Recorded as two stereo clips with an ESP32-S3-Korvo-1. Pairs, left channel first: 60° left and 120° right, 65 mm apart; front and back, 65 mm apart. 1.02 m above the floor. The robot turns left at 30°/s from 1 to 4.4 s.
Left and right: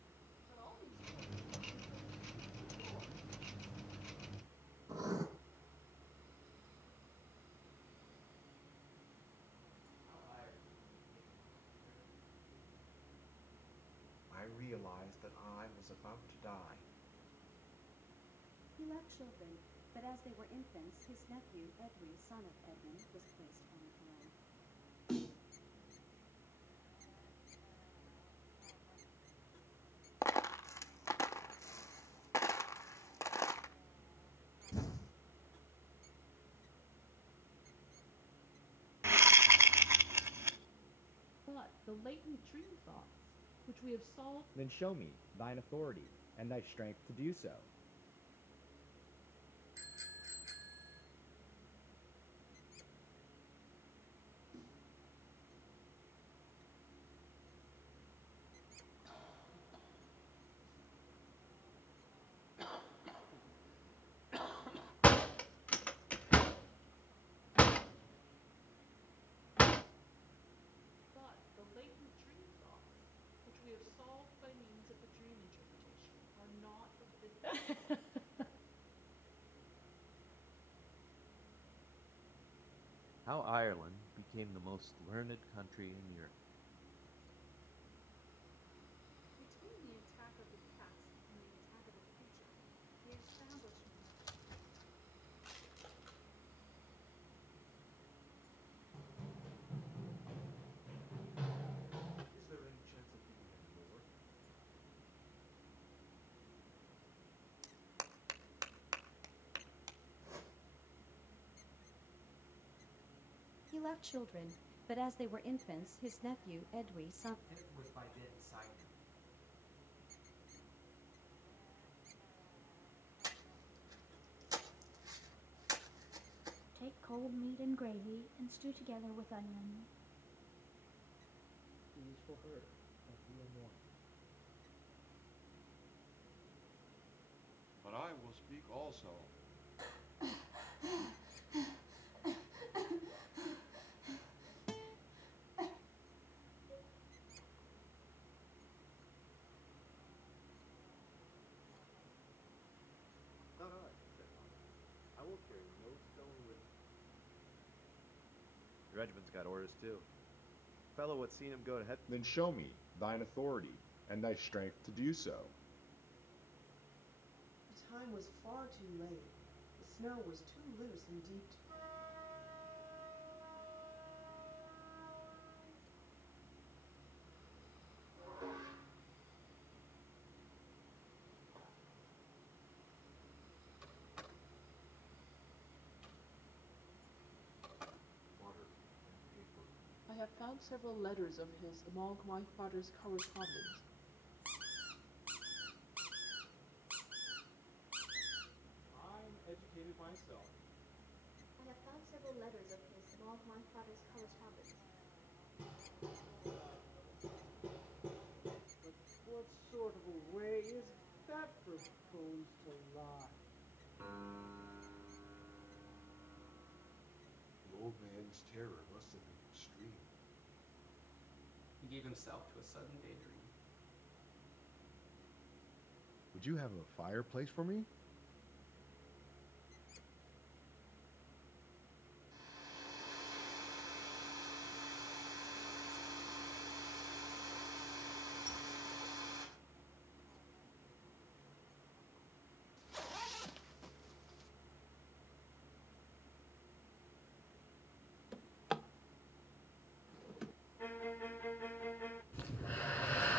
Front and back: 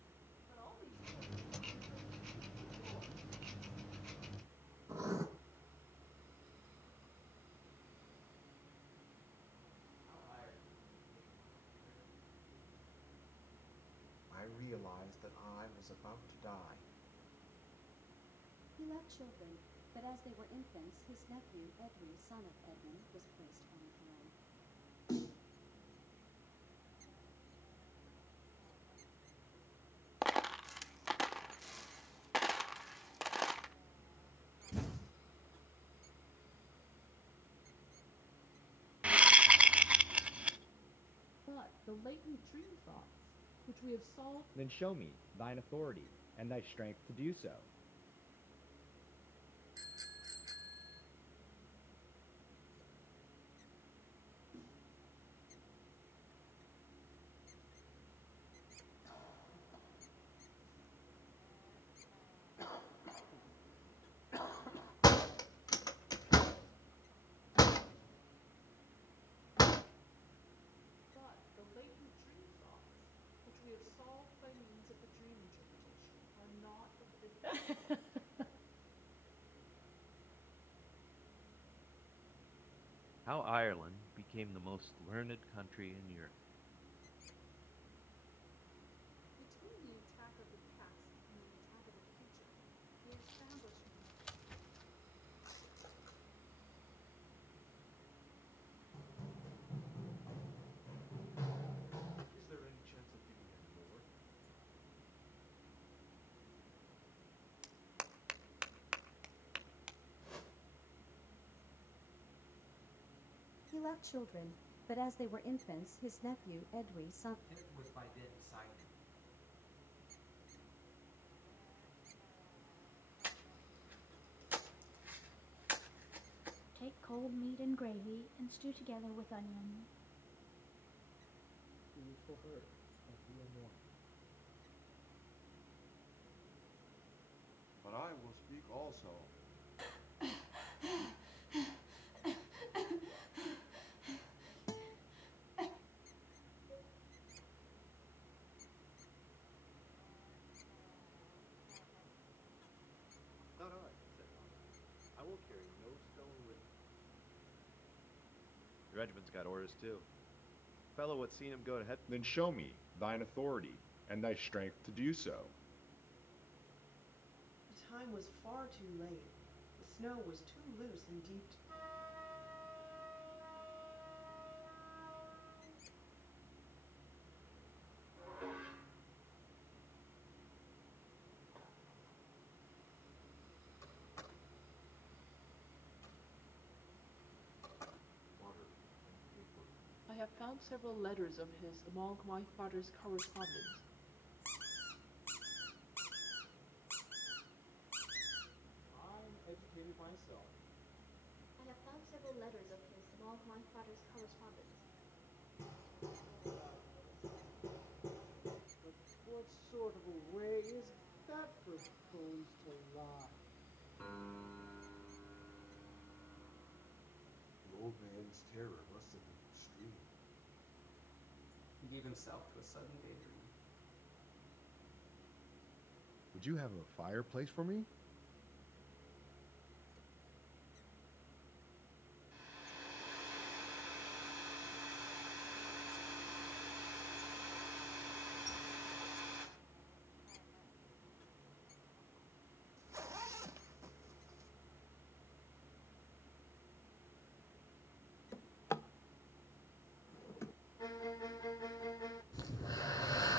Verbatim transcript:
I realized that I was about to die. He left children, but as they were infants, his nephew, Edwy, son of Edmund, was placed on the throne. But the latent dream thoughts, which we have solved... Then show me thine authority, and thy strength to do so. The latent dream thoughts, which we have solved by means of the dream interpretation, are not of this. How Ireland became the most learned country in Europe. Between the attack of the past and the attack of the future, the establishment Is there any chance of getting any more? He left children, but as they were infants, his nephew, Edwy, son... It was by then beside him. Take cold meat and gravy and stew together with onion. These for her, of real mourning. But I will speak also. Not I, said Robin. I will carry no stone with me. The regiment's got orders too. Fellow what seen him go to head. Then show me thine authority and thy strength to do so. The time was far too late. The snow was too loose and deep. To... I have found several letters of his among my father's correspondence. I'm educated myself. I have found several letters of his among my father's correspondence. But what sort of a way is that proposed to lie? The old man's terror must have been extreme. He gave himself to a sudden daydream. Would you have a fireplace for me?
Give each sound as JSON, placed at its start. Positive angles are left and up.
{"t": 0.5, "sound": "a woman speaking", "azimuth_deg": 50, "distance_m": 6.5}
{"t": 4.9, "sound": "writing", "azimuth_deg": -135, "distance_m": 3.5}
{"t": 10.1, "sound": "a man speaking", "azimuth_deg": -110, "distance_m": 7.5}
{"t": 14.3, "sound": "a man speaking", "azimuth_deg": 15, "distance_m": 3.5}
{"t": 18.8, "sound": "a woman speaking", "azimuth_deg": -170, "distance_m": 2.5}
{"t": 25.1, "sound": "a snare drum", "azimuth_deg": -20, "distance_m": 2.5}
{"t": 30.2, "sound": "a dropped coin", "azimuth_deg": 90, "distance_m": 0.6}
{"t": 34.7, "sound": "an explosion", "azimuth_deg": 90, "distance_m": 0.7}
{"t": 39.0, "sound": "a whoosh", "azimuth_deg": -120, "distance_m": 0.5}
{"t": 41.5, "sound": "a woman speaking", "azimuth_deg": -10, "distance_m": 1.3}
{"t": 44.5, "sound": "a man speaking", "azimuth_deg": 50, "distance_m": 0.5}
{"t": 49.8, "sound": "a bicycle bell", "azimuth_deg": -155, "distance_m": 2.0}
{"t": 54.5, "sound": "a snare drum", "azimuth_deg": -120, "distance_m": 8.0}
{"t": 59.0, "sound": "a cough", "azimuth_deg": -40, "distance_m": 2.5}
{"t": 65.0, "sound": "a door slam", "azimuth_deg": -10, "distance_m": 1.2}
{"t": 71.2, "sound": "a woman speaking", "azimuth_deg": -50, "distance_m": 5.0}
{"t": 77.4, "sound": "a giggle", "azimuth_deg": 120, "distance_m": 2.0}
{"t": 83.3, "sound": "a man speaking", "azimuth_deg": -110, "distance_m": 0.6}
{"t": 89.4, "sound": "a woman speaking", "azimuth_deg": 15, "distance_m": 4.0}
{"t": 93.1, "sound": "sawing", "azimuth_deg": 80, "distance_m": 1.4}
{"t": 95.4, "sound": "crushing", "azimuth_deg": -35, "distance_m": 5.5}
{"t": 98.9, "sound": "running footsteps", "azimuth_deg": -35, "distance_m": 4.0}
{"t": 102.3, "sound": "a man speaking", "azimuth_deg": -75, "distance_m": 4.5}
{"t": 107.6, "sound": "a clap", "azimuth_deg": -105, "distance_m": 1.2}
{"t": 110.2, "sound": "a whoosh", "azimuth_deg": -80, "distance_m": 4.0}
{"t": 113.7, "sound": "a woman speaking", "azimuth_deg": -35, "distance_m": 1.4}
{"t": 117.5, "sound": "a man speaking", "azimuth_deg": -65, "distance_m": 8.5}
{"t": 123.2, "sound": "breathing", "azimuth_deg": -120, "distance_m": 1.9}
{"t": 126.8, "sound": "a woman speaking", "azimuth_deg": -65, "distance_m": 1.7}
{"t": 131.9, "sound": "a man speaking", "azimuth_deg": -40, "distance_m": 1.5}
{"t": 137.8, "sound": "a man speaking", "azimuth_deg": -40, "distance_m": 1.9}
{"t": 139.8, "sound": "breathing", "azimuth_deg": -95, "distance_m": 4.0}
{"t": 144.7, "sound": "a guitar", "azimuth_deg": -20, "distance_m": 0.8}
{"t": 146.7, "sound": "a cowbell", "azimuth_deg": -50, "distance_m": 7.5}
{"t": 153.6, "sound": "a man speaking", "azimuth_deg": 95, "distance_m": 3.0}
{"t": 158.9, "sound": "a man speaking", "azimuth_deg": -70, "distance_m": 0.7}
{"t": 162.1, "sound": "a man speaking", "azimuth_deg": 75, "distance_m": 1.2}
{"t": 167.7, "sound": "a woman speaking", "azimuth_deg": -105, "distance_m": 4.5}
{"t": 171.7, "sound": "a flute", "azimuth_deg": -100, "distance_m": 4.5}
{"t": 178.2, "sound": "dishes clattering", "azimuth_deg": -110, "distance_m": 2.5}
{"t": 183.8, "sound": "a door slam", "azimuth_deg": -45, "distance_m": 7.5}
{"t": 188.4, "sound": "a man speaking", "azimuth_deg": -55, "distance_m": 4.0}
{"t": 190.1, "sound": "a woman speaking", "azimuth_deg": 75, "distance_m": 2.0}
{"t": 193.2, "sound": "a squeak", "azimuth_deg": -55, "distance_m": 1.6}
{"t": 198.9, "sound": "a man speaking", "azimuth_deg": -5, "distance_m": 4.5}
{"t": 201.6, "sound": "a woman speaking", "azimuth_deg": -70, "distance_m": 5.0}
{"t": 205.6, "sound": "hammering", "azimuth_deg": -50, "distance_m": 8.0}
{"t": 208.8, "sound": "a woman speaking", "azimuth_deg": 5, "distance_m": 2.5}
{"t": 214.0, "sound": "a piano", "azimuth_deg": -70, "distance_m": 1.8}
{"t": 217.6, "sound": "a man speaking", "azimuth_deg": -40, "distance_m": 3.0}
{"t": 221.8, "sound": "a man speaking", "azimuth_deg": -45, "distance_m": 7.0}
{"t": 226.3, "sound": "a man speaking", "azimuth_deg": 120, "distance_m": 0.6}
{"t": 232.3, "sound": "a hair dryer", "azimuth_deg": -110, "distance_m": 6.0}
{"t": 238.5, "sound": "a squeak", "azimuth_deg": 160, "distance_m": 2.0}
{"t": 242.8, "sound": "a zipper", "azimuth_deg": 150, "distance_m": 0.8}
{"t": 248.3, "sound": "a drawer", "azimuth_deg": -40, "distance_m": 0.5}
{"t": 250.8, "sound": "a violin", "azimuth_deg": 5, "distance_m": 0.8}
{"t": 252.3, "sound": "breathing", "azimuth_deg": 0, "distance_m": 3.5}